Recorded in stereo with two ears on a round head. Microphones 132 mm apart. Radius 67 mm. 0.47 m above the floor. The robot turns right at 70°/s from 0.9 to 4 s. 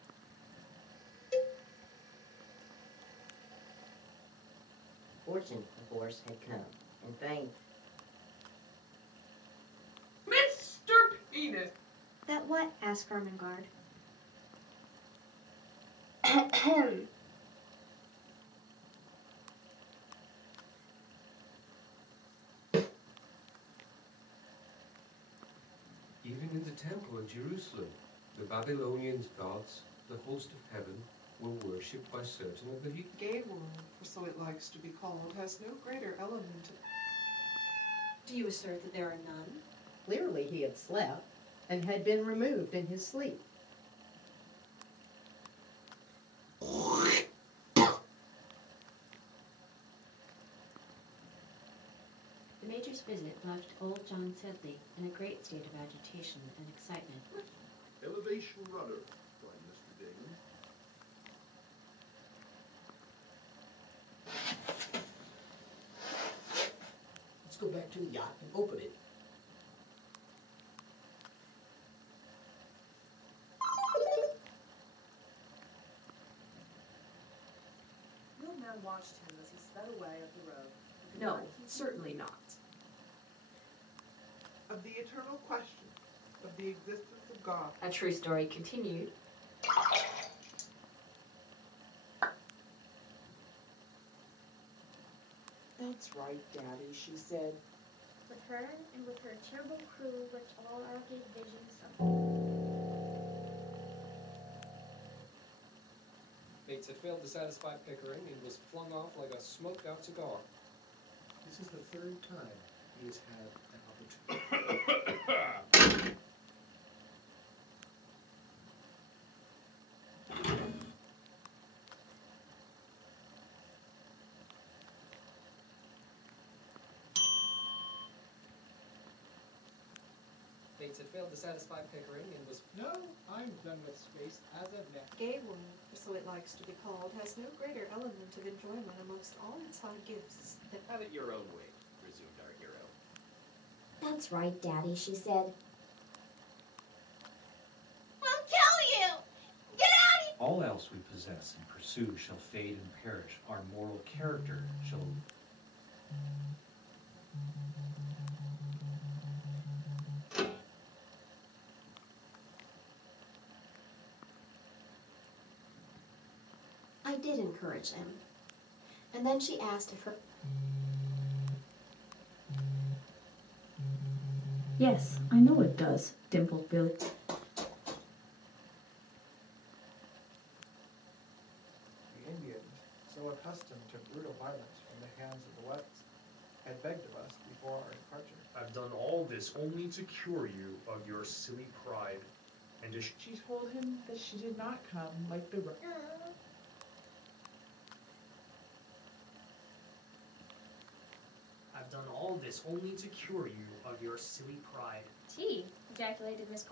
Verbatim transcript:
Fortune, of course, had come, and fame. Mister Penis! That what? Asked Ermengarde. Ahem. Even in the temple in Jerusalem, the Babylonians' gods, the host of heaven, were worshipped by certain of the gay world, for so it likes to be called, has no greater element of... Do you assert that there are none? Clearly he had slept, and had been removed in his sleep. The Major's visit left old John Sedley in a great state of agitation and excitement. Elevation rudder, cried Mister Damon. Let's go back to the yacht and open it. The old man watched him as he sped away up the road. No, certainly not. Of the eternal question, of the existence of God. A true story continued. That's right, Daddy, she said. With her and with her terrible crew, which all our gave visions of. Bates had failed to satisfy Pickering and was flung off like a smoked-out cigar. This is the third time he has had an opportunity. Bates had failed to satisfy Pickering and was... No, I'm done with space as of now. Gay world, so it likes to be called, has no greater element of enjoyment amongst all its high gifts. Have it your own way, resumed our hero. That's right, Daddy, she said. I'll kill you! Get out of here! All else we possess and pursue shall fade and perish. Our moral character shall... I did encourage him. And then she asked if her... Yes, I know it does, dimpled Billy. The Indians, so accustomed to brutal violence from the hands of the whites, had begged of us before our departure. I've done all this only to cure you of your silly pride. And to sh she told him that she did not come like the... I've done all this only to cure you of your silly pride. Tea, ejaculated Miss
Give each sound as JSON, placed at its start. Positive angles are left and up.
{"t": 1.3, "sound": "a cowbell", "side_deg": 5, "distance_m": 0.5}
{"t": 5.3, "sound": "a man speaking", "side_deg": 5, "distance_m": 1.0}
{"t": 10.3, "sound": "a shout", "side_deg": 20, "distance_m": 1.4}
{"t": 12.3, "sound": "a woman speaking", "side_deg": -30, "distance_m": 0.8}
{"t": 16.2, "sound": "throat clearing", "side_deg": -25, "distance_m": 0.5}
{"t": 22.7, "sound": "a snare drum", "side_deg": -40, "distance_m": 0.6}
{"t": 26.2, "sound": "a man speaking", "side_deg": 25, "distance_m": 1.5}
{"t": 33.1, "sound": "a woman speaking", "side_deg": -35, "distance_m": 1.2}
{"t": 36.8, "sound": "a trumpet", "side_deg": -50, "distance_m": 0.8}
{"t": 38.2, "sound": "a woman speaking", "side_deg": 35, "distance_m": 1.6}
{"t": 40.1, "sound": "a woman speaking", "side_deg": 10, "distance_m": 0.8}
{"t": 46.6, "sound": "throat clearing", "side_deg": -35, "distance_m": 0.5}
{"t": 52.6, "sound": "a woman speaking", "side_deg": 20, "distance_m": 1.2}
{"t": 57.3, "sound": "a man speaking", "side_deg": -15, "distance_m": 1.5}
{"t": 64.3, "sound": "footsteps", "side_deg": 5, "distance_m": 0.7}
{"t": 67.5, "sound": "a man speaking", "side_deg": 35, "distance_m": 1.7}
{"t": 73.6, "sound": "a ringtone", "side_deg": 10, "distance_m": 0.6}
{"t": 78.4, "sound": "a woman speaking", "side_deg": 0, "distance_m": 1.1}
{"t": 81.2, "sound": "a woman speaking", "side_deg": 5, "distance_m": 0.9}
{"t": 84.7, "sound": "a woman speaking", "side_deg": -10, "distance_m": 0.9}
{"t": 87.8, "sound": "a woman speaking", "side_deg": 10, "distance_m": 1.3}
{"t": 89.6, "sound": "a splash", "side_deg": 50, "distance_m": 0.7}
{"t": 92.2, "sound": "a clap", "side_deg": -10, "distance_m": 0.5}
{"t": 95.8, "sound": "a woman speaking", "side_deg": 20, "distance_m": 1.0}
{"t": 98.3, "sound": "a woman speaking", "side_deg": -15, "distance_m": 0.9}
{"t": 102.0, "sound": "a piano", "side_deg": -75, "distance_m": 0.7}
{"t": 106.7, "sound": "a man speaking", "side_deg": 40, "distance_m": 1.6}
{"t": 111.4, "sound": "a man speaking", "side_deg": -15, "distance_m": 1.7}
{"t": 114.3, "sound": "a cough", "side_deg": 25, "distance_m": 1.1}
{"t": 115.7, "sound": "a door slam", "side_deg": -15, "distance_m": 0.7}
{"t": 120.3, "sound": "a thud", "side_deg": 55, "distance_m": 1.3}
{"t": 127.2, "sound": "a bell", "side_deg": -45, "distance_m": 0.7}
{"t": 130.8, "sound": "a man speaking", "side_deg": 10, "distance_m": 1.0}
{"t": 132.7, "sound": "a woman speaking", "side_deg": 40, "distance_m": 1.5}
{"t": 135.1, "sound": "a woman speaking", "side_deg": -35, "distance_m": 0.9}
{"t": 140.9, "sound": "a man speaking", "side_deg": -30, "distance_m": 0.8}
{"t": 144.0, "sound": "a woman speaking", "side_deg": 40, "distance_m": 0.9}
{"t": 148.2, "sound": "a shout", "side_deg": 15, "distance_m": 0.7}
{"t": 150.4, "sound": "a man speaking", "side_deg": 10, "distance_m": 1.6}
{"t": 154.1, "sound": "a phone buzzing", "side_deg": 45, "distance_m": 0.6}
{"t": 160.3, "sound": "a microwave", "side_deg": -5, "distance_m": 0.5}
{"t": 167.0, "sound": "a woman speaking", "side_deg": 35, "distance_m": 1.0}
{"t": 170.2, "sound": "a phone buzzing", "side_deg": 15, "distance_m": 0.8}
{"t": 174.8, "sound": "a woman speaking", "side_deg": 20, "distance_m": 0.9}
{"t": 177.0, "sound": "running footsteps", "side_deg": -25, "distance_m": 0.7}
{"t": 182.1, "sound": "a man speaking", "side_deg": -35, "distance_m": 1.3}
{"t": 188.5, "sound": "a man speaking", "side_deg": -35, "distance_m": 1.1}
{"t": 193.2, "sound": "a woman speaking", "side_deg": -5, "distance_m": 0.9}
{"t": 195.8, "sound": "a child speaking", "side_deg": 20, "distance_m": 0.8}
{"t": 201.7, "sound": "a man speaking", "side_deg": -35, "distance_m": 1.1}
{"t": 205.3, "sound": "a woman speaking", "side_deg": 25, "distance_m": 0.8}